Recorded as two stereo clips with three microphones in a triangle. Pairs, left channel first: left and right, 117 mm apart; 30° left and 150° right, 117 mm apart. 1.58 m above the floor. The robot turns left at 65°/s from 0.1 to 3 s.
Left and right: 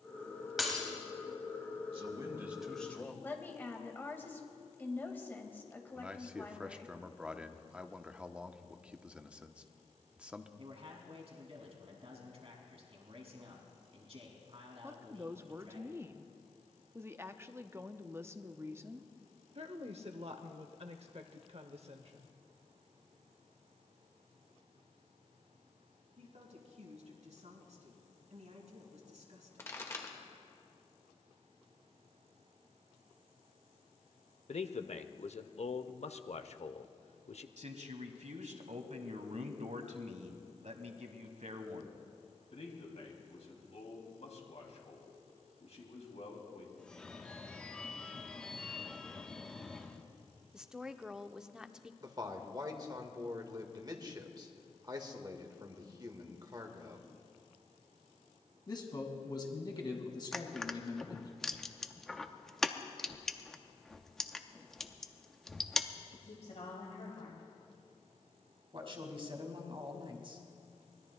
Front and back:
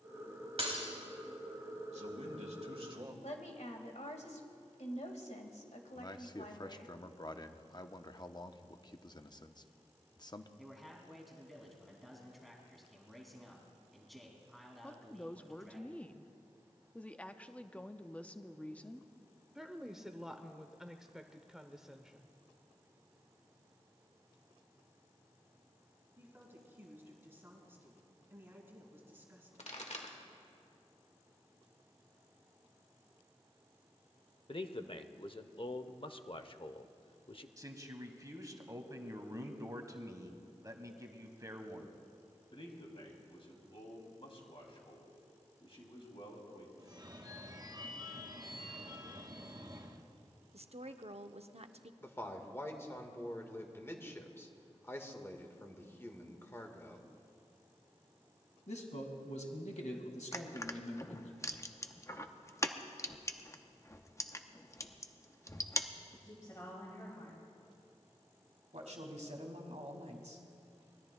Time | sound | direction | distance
0.6 | breaking glass | 175° right | 4.5 m
1.9 | a man speaking | 130° right | 1.9 m
3.2 | a woman speaking | 20° left | 1.8 m
6.0 | a man speaking | 15° right | 0.7 m
10.6 | a man speaking | 60° right | 2.5 m
14.8 | a woman speaking | 40° right | 0.6 m
19.6 | a woman speaking | 65° right | 0.6 m
26.2 | a woman speaking | 80° right | 3 m
29.6 | a pop | 25° left | 1.6 m
34.5 | a man speaking | 70° left | 0.7 m
37.6 | a man speaking | 90° right | 1.3 m
42.5 | a man speaking | 70° left | 2.5 m
46.8 | a phone ringing | 170° left | 0.9 m
50.5 | a woman speaking | 175° right | 0.6 m
52.0 | a man speaking | 40° right | 1.4 m
58.7 | a man speaking | 35° left | 1.9 m
60.3 | crushing | 5° left | 0.6 m
66.1 | a woman speaking | 85° left | 2 m
68.7 | a woman speaking | 135° right | 2.0 m